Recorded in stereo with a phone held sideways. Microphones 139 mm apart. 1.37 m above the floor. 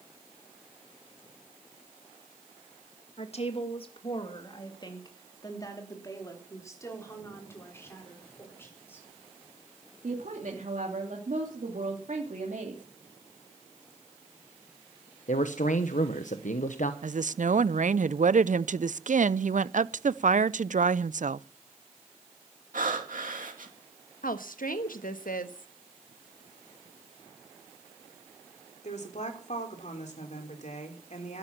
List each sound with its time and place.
3.2 s a woman speaking: 50° left (ahead or behind), 2 m; by 9.1 s 15° left (ahead or behind), 6 m
10.0 s a woman speaking: 65° right (ahead or behind), 2.5 m
15.3 s a man speaking: 65° left (ahead or behind), 1.0 m
17.0 s a woman speaking: 65° right (ahead or behind), 0.5 m
22.7 s breathing: 75° right (ahead or behind), 2.5 m
24.2 s a woman speaking: 80° left, 1.4 m
28.8 s a woman speaking: 55° left (ahead or behind), 3.5 m